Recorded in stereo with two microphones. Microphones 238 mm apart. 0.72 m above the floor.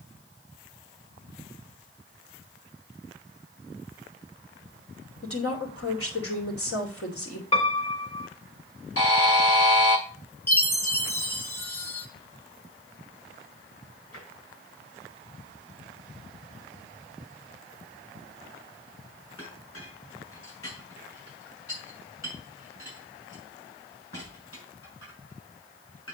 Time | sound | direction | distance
5.2 | a woman speaking | 70° left (ahead or behind) | 3 m
7.5 | a piano | 30° left (ahead or behind) | 2 m
9.0 | a buzzer | 75° left (ahead or behind) | 2.0 m
10.5 | a chime | 10° left (ahead or behind) | 1.1 m
14.1 | tapping | 75° left (ahead or behind) | 6 m
19.4 | a clink | 65° left (ahead or behind) | 5.5 m